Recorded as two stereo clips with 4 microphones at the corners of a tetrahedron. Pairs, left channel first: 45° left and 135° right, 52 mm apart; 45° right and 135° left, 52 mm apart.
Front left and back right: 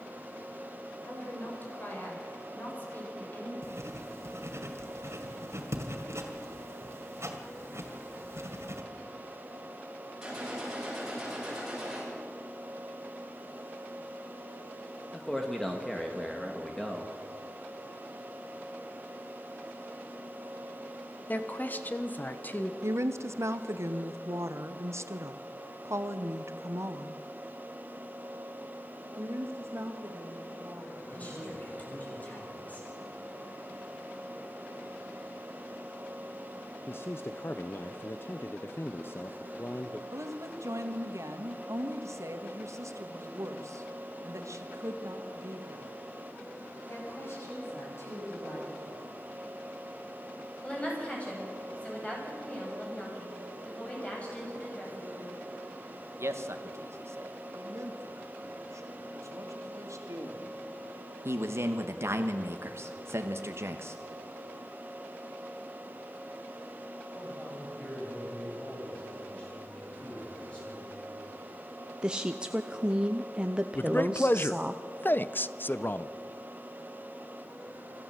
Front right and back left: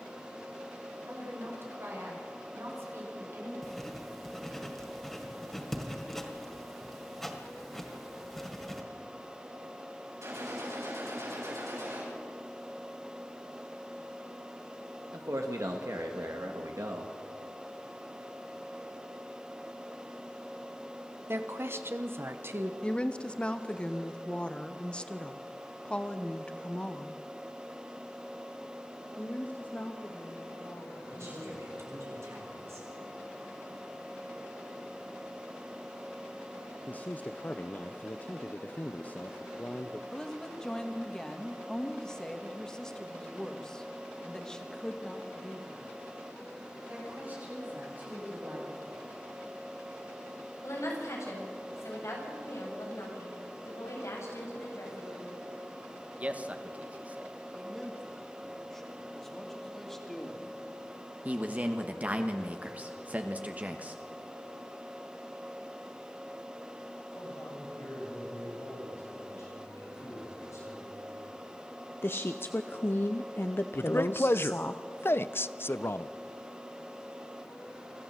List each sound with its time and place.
1.0 s a woman speaking: 100° left, 5.5 m
3.6 s writing: 130° right, 2 m
10.2 s a gunshot: 150° left, 8.5 m
15.1 s a man speaking: 130° left, 1.6 m
21.3 s a woman speaking: 100° left, 1.2 m
22.8 s a woman speaking: 115° right, 1.0 m
29.2 s a woman speaking: 90° right, 2.5 m
31.1 s a woman speaking: 105° left, 6 m
36.9 s a man speaking: 10° left, 0.6 m
40.1 s a woman speaking: 120° right, 1.7 m
46.9 s a woman speaking: 85° left, 7.5 m
50.6 s a woman speaking: 20° right, 7 m
56.2 s a man speaking: 160° right, 1.3 m
57.5 s a man speaking: 130° right, 2.5 m
61.2 s a man speaking: 165° right, 1.1 m
67.2 s a man speaking: 20° right, 9 m
72.0 s a woman speaking: 65° right, 0.6 m
73.8 s a man speaking: straight ahead, 0.5 m